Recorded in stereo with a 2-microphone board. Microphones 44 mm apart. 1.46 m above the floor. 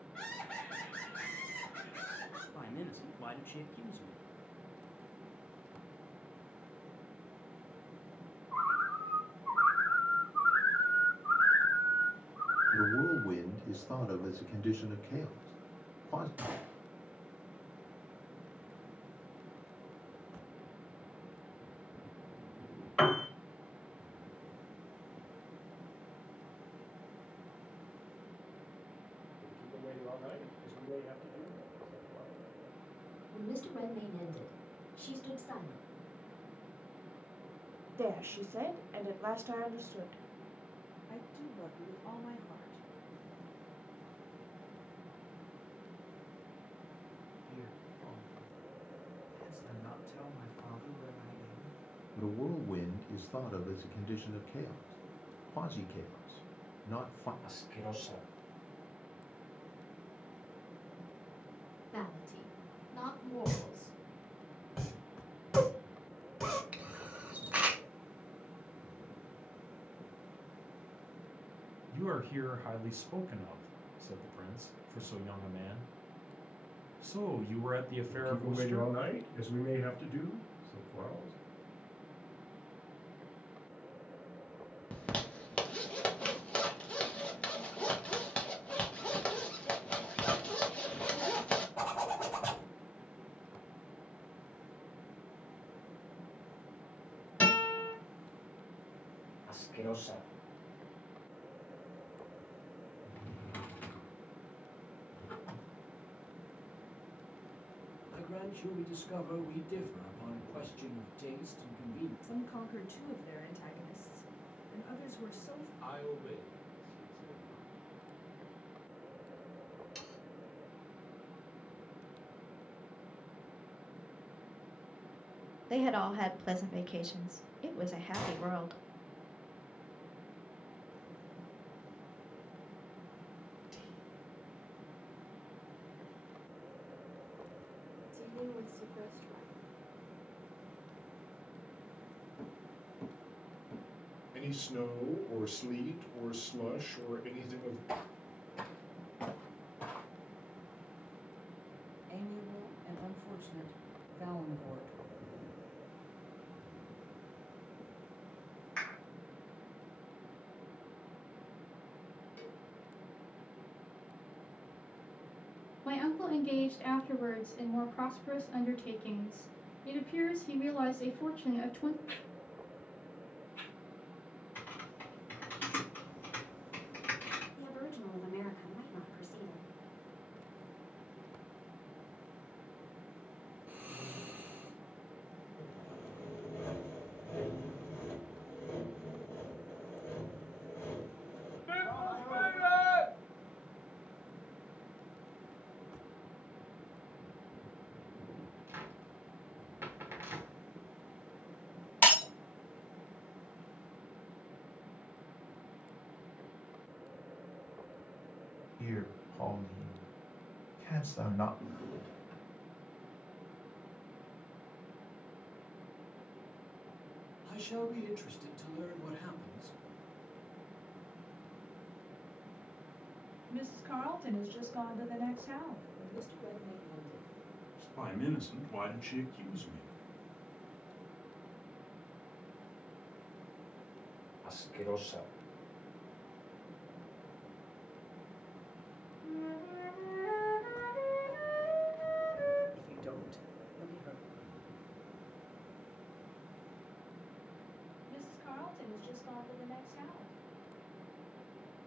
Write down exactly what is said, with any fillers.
I'm innocent. Why did she accuse me? The whirlwind is thought of as a condition of chaos. Quite When Mister Redmayne ended, she stood silent. There, she said, and at last I understood. I do love you with all my heart. Dear Father, canst thou not tell my father where I am? The whirlwind is thought of as a condition of chaos, quasi-chaos, not fa- asquerosa. Vanity, not morals. You are here highly spoken of, said the prince, for so young a man. So, you were at the affair of Worcester? Keep all night, as we may have to do, said Quarles. Asquerosa. I grant you we discover we differ upon a question of taste and convenience. Some conquered two of their antagonists, and others were so... I obey, said Zaymar. They had all had pleasant vacations. It was a happy world. Teeming with suppressed wrath. Any snow, or sleet, or slush, or anything of... Amiable and unfortunate Valancourt. My uncle engaged afterwards in more prosperous undertakings. It appears he realized a fortune of twenty... The Aboriginal of America might not have proceeded. Dear Pauline, canst thou not... I shall be interested to learn what happens. Missus Carleton has just gone to the next town. When Mister Redmayne ended. I'm innocent. Why did she accuse me? Asquerosa. If you don't, you'll be hurt. Missus Carleton has just gone to the next town.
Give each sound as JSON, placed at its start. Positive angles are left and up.
{"t": 0.1, "sound": "laughter", "side_deg": 20, "distance_m": 1.9}
{"t": 2.5, "sound": "a man speaking", "side_deg": 55, "distance_m": 0.6}
{"t": 8.5, "sound": "a bird", "side_deg": 65, "distance_m": 2.0}
{"t": 12.7, "sound": "a man speaking", "side_deg": 35, "distance_m": 2.0}
{"t": 16.4, "sound": "a gunshot", "side_deg": -35, "distance_m": 1.1}
{"t": 23.0, "sound": "a piano", "side_deg": 25, "distance_m": 1.3}
{"t": 29.4, "sound": "a man speaking", "side_deg": 10, "distance_m": 2.5}
{"t": 33.3, "sound": "a woman speaking", "side_deg": 35, "distance_m": 2.5}
{"t": 38.0, "sound": "a woman speaking", "side_deg": -70, "distance_m": 0.6}
{"t": 41.1, "sound": "a woman speaking", "side_deg": 70, "distance_m": 0.9}
{"t": 47.5, "sound": "a man speaking", "side_deg": 75, "distance_m": 2.5}
{"t": 52.2, "sound": "a man speaking", "side_deg": 55, "distance_m": 0.6}
{"t": 57.4, "sound": "a man speaking", "side_deg": 15, "distance_m": 2.5}
{"t": 61.9, "sound": "a woman speaking", "side_deg": 30, "distance_m": 1.9}
{"t": 63.5, "sound": "a pop", "side_deg": 5, "distance_m": 2.0}
{"t": 66.7, "sound": "a camera shutter", "side_deg": -30, "distance_m": 0.8}
{"t": 71.9, "sound": "a man speaking", "side_deg": -75, "distance_m": 0.9}
{"t": 78.1, "sound": "a man speaking", "side_deg": 70, "distance_m": 2.5}
{"t": 84.9, "sound": "a zipper", "side_deg": 30, "distance_m": 0.7}
{"t": 91.8, "sound": "a zipper", "side_deg": 35, "distance_m": 2.5}
{"t": 97.4, "sound": "a guitar", "side_deg": 35, "distance_m": 1.8}
{"t": 99.5, "sound": "a man speaking", "side_deg": 75, "distance_m": 0.8}
{"t": 103.0, "sound": "a drawer", "side_deg": 45, "distance_m": 0.8}
{"t": 105.5, "sound": "tape being pulled", "side_deg": 65, "distance_m": 2.0}
{"t": 108.1, "sound": "a man speaking", "side_deg": 45, "distance_m": 1.5}
{"t": 112.2, "sound": "a woman speaking", "side_deg": 70, "distance_m": 0.9}
{"t": 115.8, "sound": "a man speaking", "side_deg": 20, "distance_m": 1.7}
{"t": 120.0, "sound": "sawing", "side_deg": 5, "distance_m": 1.0}
{"t": 125.7, "sound": "a woman speaking", "side_deg": -15, "distance_m": 0.6}
{"t": 128.1, "sound": "a gunshot", "side_deg": 15, "distance_m": 3.0}
{"t": 133.7, "sound": "whispering", "side_deg": -10, "distance_m": 1.2}
{"t": 138.1, "sound": "a woman speaking", "side_deg": -60, "distance_m": 0.9}
{"t": 142.4, "sound": "footsteps", "side_deg": -15, "distance_m": 1.5}
{"t": 144.3, "sound": "a man speaking", "side_deg": 20, "distance_m": 1.0}
{"t": 147.9, "sound": "footsteps", "side_deg": -10, "distance_m": 1.5}
{"t": 152.1, "sound": "a woman speaking", "side_deg": -55, "distance_m": 1.5}
{"t": 158.8, "sound": "a clap", "side_deg": 20, "distance_m": 1.7}
{"t": 162.4, "sound": "a cowbell", "side_deg": 45, "distance_m": 1.0}
{"t": 165.8, "sound": "a woman speaking", "side_deg": 35, "distance_m": 0.8}
{"t": 172.1, "sound": "a whoosh", "side_deg": 60, "distance_m": 2.0}
{"t": 174.6, "sound": "typing on a keyboard", "side_deg": 50, "distance_m": 2.0}
{"t": 177.6, "sound": "a woman speaking", "side_deg": 85, "distance_m": 1.2}
{"t": 183.7, "sound": "snoring", "side_deg": -40, "distance_m": 1.6}
{"t": 185.6, "sound": "sawing", "side_deg": 60, "distance_m": 2.5}
{"t": 191.7, "sound": "a shout", "side_deg": 55, "distance_m": 0.8}
{"t": 198.7, "sound": "a cupboard door", "side_deg": -65, "distance_m": 0.8}
{"t": 202.0, "sound": "breaking glass", "side_deg": 45, "distance_m": 2.0}
{"t": 208.8, "sound": "a man speaking", "side_deg": 55, "distance_m": 1.2}
{"t": 211.6, "sound": "a drawer", "side_deg": 20, "distance_m": 1.3}
{"t": 217.4, "sound": "a man speaking", "side_deg": 15, "distance_m": 3.0}
{"t": 223.5, "sound": "a woman speaking", "side_deg": -45, "distance_m": 0.9}
{"t": 226.0, "sound": "a woman speaking", "side_deg": 65, "distance_m": 2.5}
{"t": 228.0, "sound": "a man speaking", "side_deg": 20, "distance_m": 1.7}
{"t": 234.4, "sound": "a man speaking", "side_deg": 10, "distance_m": 2.0}
{"t": 239.2, "sound": "a flute", "side_deg": 40, "distance_m": 1.5}
{"t": 242.8, "sound": "a man speaking", "side_deg": -10, "distance_m": 0.7}
{"t": 248.1, "sound": "a woman speaking", "side_deg": 55, "distance_m": 2.5}